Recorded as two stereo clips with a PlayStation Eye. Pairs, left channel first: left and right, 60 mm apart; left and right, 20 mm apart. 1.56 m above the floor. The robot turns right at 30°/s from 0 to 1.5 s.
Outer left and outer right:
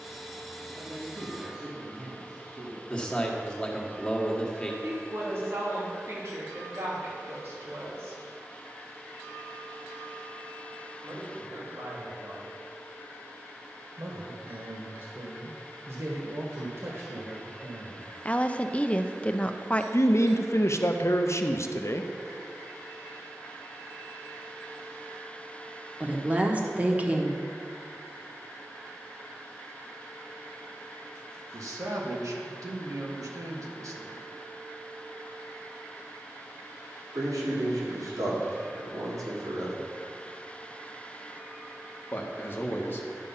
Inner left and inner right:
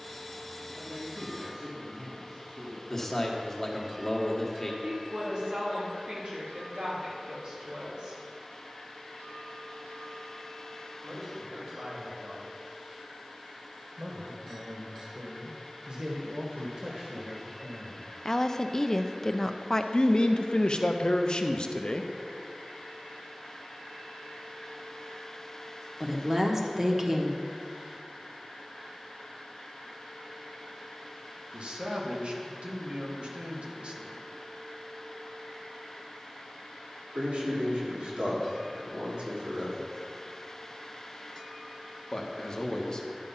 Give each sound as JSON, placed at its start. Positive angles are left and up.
{"t": 0.8, "sound": "a man speaking", "side_deg": -55, "distance_m": 2.0}
{"t": 2.9, "sound": "a man speaking", "side_deg": 15, "distance_m": 1.2}
{"t": 4.8, "sound": "a woman speaking", "side_deg": -45, "distance_m": 3.5}
{"t": 11.0, "sound": "a man speaking", "side_deg": -55, "distance_m": 3.5}
{"t": 14.0, "sound": "a man speaking", "side_deg": -60, "distance_m": 1.6}
{"t": 18.2, "sound": "a woman speaking", "side_deg": 20, "distance_m": 0.5}
{"t": 19.9, "sound": "a man speaking", "side_deg": 55, "distance_m": 0.6}
{"t": 26.0, "sound": "a woman speaking", "side_deg": -25, "distance_m": 1.1}
{"t": 31.5, "sound": "a man speaking", "side_deg": -65, "distance_m": 1.6}
{"t": 37.1, "sound": "a man speaking", "side_deg": -75, "distance_m": 3.5}
{"t": 42.1, "sound": "a man speaking", "side_deg": 40, "distance_m": 1.3}